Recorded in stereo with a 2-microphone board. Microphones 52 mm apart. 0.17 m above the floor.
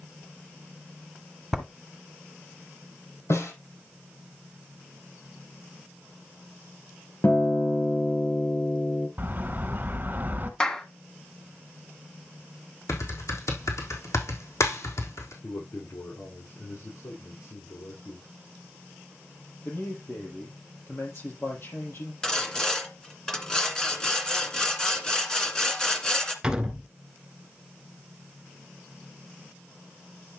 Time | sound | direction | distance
1.5 | writing | centre (ahead or behind) | 1.7 m
3.3 | a snare drum | 75° left (ahead or behind) | 6.5 m
7.2 | a guitar | 65° left (ahead or behind) | 2.5 m
9.2 | a bird | 35° right (ahead or behind) | 1.4 m
10.6 | a clap | 15° left (ahead or behind) | 1.5 m
12.9 | typing on a keyboard | 75° left (ahead or behind) | 3.5 m
15.4 | a man speaking | 80° left | 5.5 m
19.6 | a man speaking | 50° left (ahead or behind) | 5 m
22.2 | sawing | 15° left (ahead or behind) | 2 m
26.4 | a door slam | 15° right (ahead or behind) | 1.4 m